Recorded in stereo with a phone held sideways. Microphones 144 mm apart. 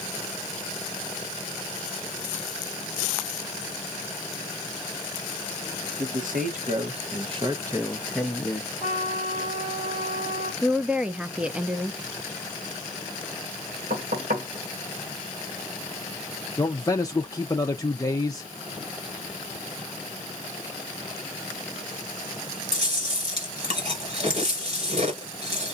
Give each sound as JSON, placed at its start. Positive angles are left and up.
{"t": 6.0, "sound": "a man speaking", "side_deg": -70, "distance_m": 1.5}
{"t": 8.8, "sound": "a trumpet", "side_deg": -80, "distance_m": 2.5}
{"t": 10.6, "sound": "a woman speaking", "side_deg": -10, "distance_m": 0.6}
{"t": 13.9, "sound": "knocking", "side_deg": -80, "distance_m": 3.5}
{"t": 16.6, "sound": "a man speaking", "side_deg": 25, "distance_m": 0.5}
{"t": 22.7, "sound": "chewing", "side_deg": -50, "distance_m": 3.5}